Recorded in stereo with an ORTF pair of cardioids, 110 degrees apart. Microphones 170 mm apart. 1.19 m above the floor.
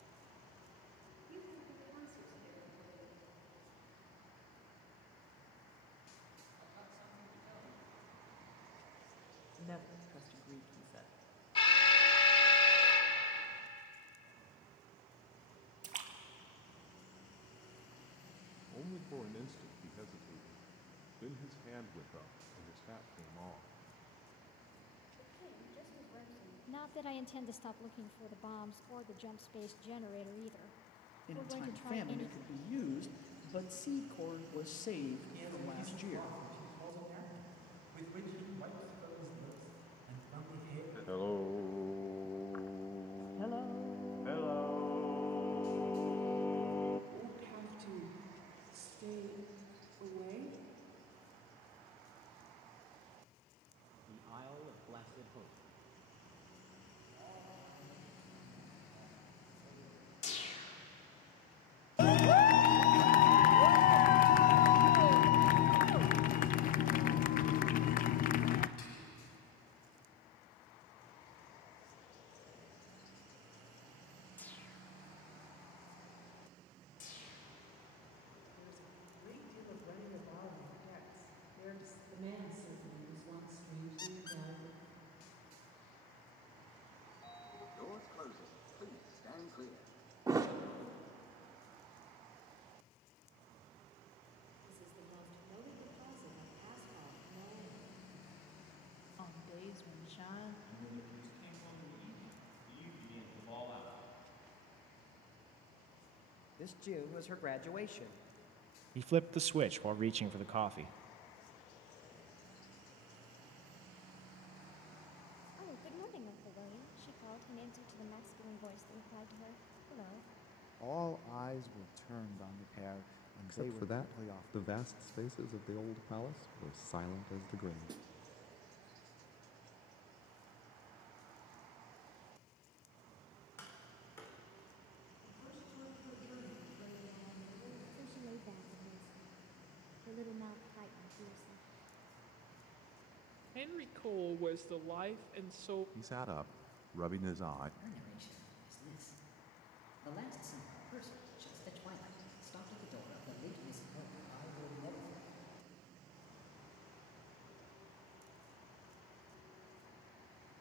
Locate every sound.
1.3 s a woman speaking: 50° right, 7 m
6.6 s a man speaking: 60° right, 6 m
9.6 s a woman speaking: 10° left, 1.8 m
11.6 s an alarm: 30° left, 2.0 m
15.8 s a splash: 50° right, 2 m
18.7 s a man speaking: straight ahead, 0.9 m
25.2 s a woman speaking: 25° left, 4 m
26.7 s a woman speaking: 35° left, 0.8 m
31.3 s a man speaking: 50° left, 1.6 m
35.3 s a man speaking: 60° right, 6 m
41.0 s singing: 10° left, 0.9 m
47.1 s a woman speaking: 65° right, 2.5 m
54.1 s a man speaking: 30° right, 1.5 m
57.1 s a man speaking: 40° right, 8 m
60.2 s a whoosh: 45° left, 2.5 m
62.0 s a clap: 55° left, 0.8 m
68.8 s whispering: 65° left, 8 m
74.4 s a whoosh: 10° left, 1.6 m
77.0 s a whoosh: 55° left, 5 m
78.6 s a woman speaking: 70° left, 4 m
82.1 s a woman speaking: 40° right, 4.5 m
84.0 s a squeak: 25° left, 1.2 m
87.1 s a sliding door: 20° left, 1.1 m
90.3 s a thud: 20° right, 1.5 m
94.7 s a woman speaking: 40° right, 4.5 m
99.2 s a woman speaking: 40° left, 1.9 m
100.7 s a man speaking: 30° left, 7.5 m
106.6 s a man speaking: 50° left, 1.2 m
109.0 s a man speaking: 40° right, 0.5 m
115.6 s a woman speaking: 40° left, 1.3 m
120.8 s a man speaking: 20° left, 0.6 m
123.5 s a man speaking: 30° left, 0.6 m
127.9 s a snare drum: 25° right, 0.7 m
133.6 s tapping: 15° left, 4.5 m
135.2 s a woman speaking: 55° left, 9.5 m
137.9 s a woman speaking: 45° right, 1.2 m
143.6 s a woman speaking: 50° right, 0.7 m
145.9 s a man speaking: 20° right, 0.6 m
147.8 s a man speaking: 60° left, 2.5 m
153.9 s a man speaking: 45° left, 5.5 m